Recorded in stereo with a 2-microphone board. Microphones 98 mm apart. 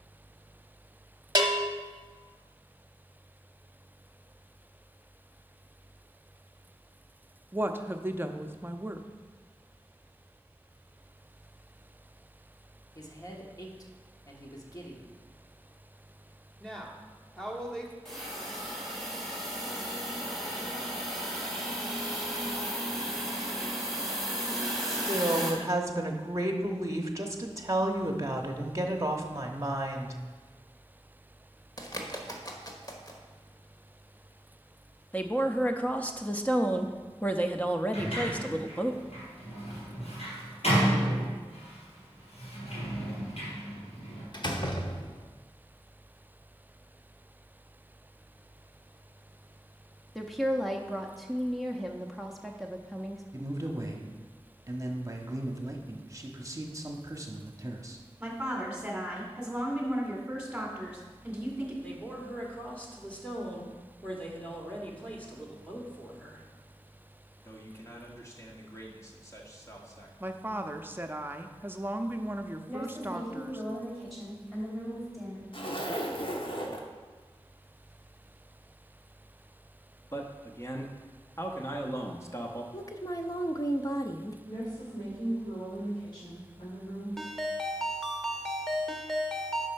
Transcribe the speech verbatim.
What have they done with my work? His head ached, and he was giddy. Now, how will they... Still, it has been a great relief just to tell you about it and get it off my mind. They bore her across to the stone, where they had already placed a little boat. Their pure light brought too near him the prospect of a coming... He moved away, and then by a gleam of lightning, she perceived some person on the terrace. My father, said I, has long been one of your first doctors, and do you think it... They bore her across to the stone, where they had already placed a little boat for her. Though you cannot understand the greatness of such self-sacrifice. My father, said I, has long been one of your first doctors. The below the kitchen, and the room was dim. But again, how can I alone stop all? Look at my long green body. Nurse is making gruel in the kitchen, and the room.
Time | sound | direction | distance
1.4 | a bell | 40° right (ahead or behind) | 0.9 m
7.5 | a woman speaking | 20° right (ahead or behind) | 0.5 m
12.9 | a man speaking | 35° left (ahead or behind) | 1.4 m
16.6 | a woman speaking | 5° left (ahead or behind) | 1.4 m
18.1 | a hiss | 5° left (ahead or behind) | 2 m
24.8 | a woman speaking | 30° right (ahead or behind) | 0.8 m
31.8 | a bird | 40° left (ahead or behind) | 1.1 m
35.1 | a woman speaking | 15° left (ahead or behind) | 0.5 m
37.9 | a sliding door | 85° left | 4 m
44.3 | a door slam | 45° left (ahead or behind) | 0.9 m
50.1 | a woman speaking | centre (ahead or behind) | 0.6 m
53.3 | a man speaking | 30° right (ahead or behind) | 1.0 m
58.2 | a woman speaking | 10° right (ahead or behind) | 2 m
61.8 | a woman speaking | 15° left (ahead or behind) | 1.6 m
67.4 | a man speaking | 30° left (ahead or behind) | 1.5 m
70.2 | a woman speaking | 20° right (ahead or behind) | 0.6 m
72.7 | a woman speaking | centre (ahead or behind) | 3.5 m
75.5 | a zipper | 55° left (ahead or behind) | 1.0 m
80.1 | a man speaking | 25° left (ahead or behind) | 0.9 m
82.7 | a woman speaking | 35° left (ahead or behind) | 0.6 m
84.5 | a woman speaking | 45° left (ahead or behind) | 2.5 m
87.2 | a ringtone | 5° left (ahead or behind) | 0.8 m